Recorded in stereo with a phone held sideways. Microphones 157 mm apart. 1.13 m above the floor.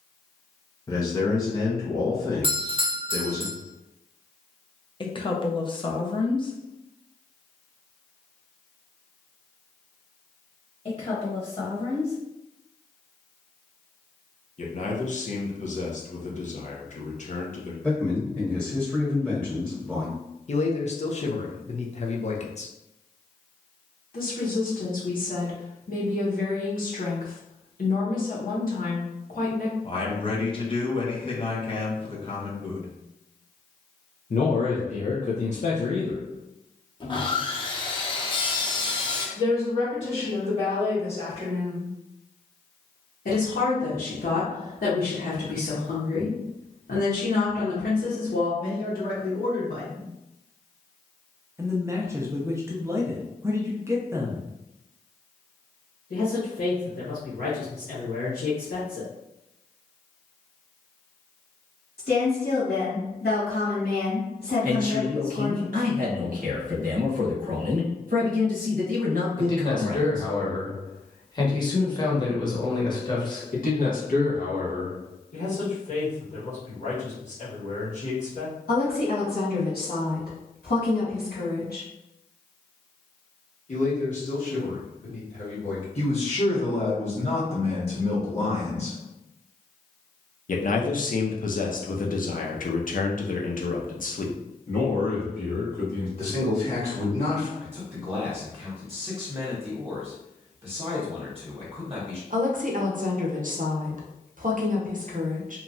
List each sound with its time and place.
0.9 s a man speaking: 20° left (ahead or behind), 0.7 m
2.4 s a doorbell: 35° right (ahead or behind), 0.5 m
5.0 s a woman speaking: 30° left (ahead or behind), 0.5 m
10.8 s a woman speaking: 40° left (ahead or behind), 1.1 m
14.6 s a man speaking: 50° left (ahead or behind), 0.7 m
17.8 s a man speaking: centre (ahead or behind), 0.9 m
20.5 s a man speaking: 45° left (ahead or behind), 0.5 m
24.1 s a woman speaking: 60° left (ahead or behind), 0.8 m
29.8 s a man speaking: 35° left (ahead or behind), 0.8 m
34.3 s a man speaking: 50° left (ahead or behind), 0.5 m
37.0 s sawing: 30° left (ahead or behind), 0.6 m
39.4 s a woman speaking: 40° left (ahead or behind), 1.7 m
43.2 s a woman speaking: 75° left (ahead or behind), 1.0 m
48.6 s a man speaking: 70° left (ahead or behind), 1.5 m
51.6 s a man speaking: 15° right (ahead or behind), 0.5 m
56.1 s a man speaking: 60° left (ahead or behind), 1.2 m
62.0 s a woman speaking: 80° left, 2.0 m
64.6 s a man speaking: 60° right (ahead or behind), 1.1 m
69.4 s a man speaking: 25° left (ahead or behind), 0.9 m
73.5 s a man speaking: 60° left (ahead or behind), 1.1 m
75.3 s a man speaking: 50° left (ahead or behind), 1.6 m
78.7 s a woman speaking: 80° left, 1.6 m
83.7 s a man speaking: 50° left (ahead or behind), 1.6 m
86.0 s a man speaking: 40° left (ahead or behind), 1.5 m
90.5 s a man speaking: 60° left (ahead or behind), 0.6 m
94.7 s a man speaking: 70° left (ahead or behind), 1.4 m
96.2 s a man speaking: 40° left (ahead or behind), 1.7 m
97.6 s a man speaking: 20° right (ahead or behind), 0.9 m
102.3 s a woman speaking: 55° right (ahead or behind), 0.7 m